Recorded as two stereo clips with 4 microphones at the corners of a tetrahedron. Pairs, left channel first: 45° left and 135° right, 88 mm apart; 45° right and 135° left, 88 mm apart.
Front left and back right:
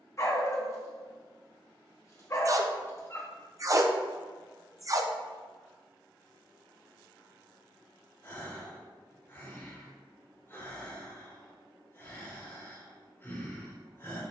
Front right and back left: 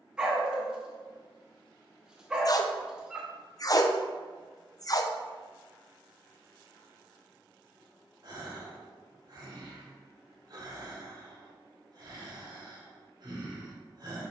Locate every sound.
0.2 s a dog barking: 60° left, 1.0 m
2.5 s tape being pulled: 90° right, 0.6 m
8.2 s a gasp: 105° left, 3 m